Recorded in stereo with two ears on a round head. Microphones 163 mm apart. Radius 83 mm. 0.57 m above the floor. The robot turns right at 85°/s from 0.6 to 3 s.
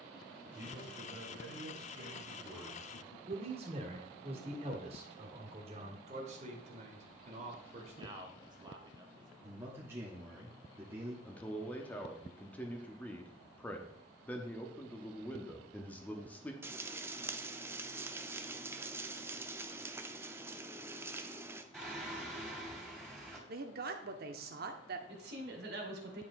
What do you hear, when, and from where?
0.6 s a man speaking: 165° right, 1.8 m; by 3.2 s 40° left, 1.8 m
3.3 s a man speaking: 35° right (ahead or behind), 1.8 m
6.1 s a man speaking: 35° right (ahead or behind), 1.8 m
8.0 s a man speaking: 25° right (ahead or behind), 1.2 m
9.4 s a man speaking: 15° right (ahead or behind), 1.3 m
11.2 s a man speaking: 10° left (ahead or behind), 0.9 m
16.6 s frying: 15° right (ahead or behind), 0.5 m
21.7 s singing: centre (ahead or behind), 3 m
23.5 s a woman speaking: 55° right (ahead or behind), 1.0 m
25.1 s a woman speaking: 60° right (ahead or behind), 2 m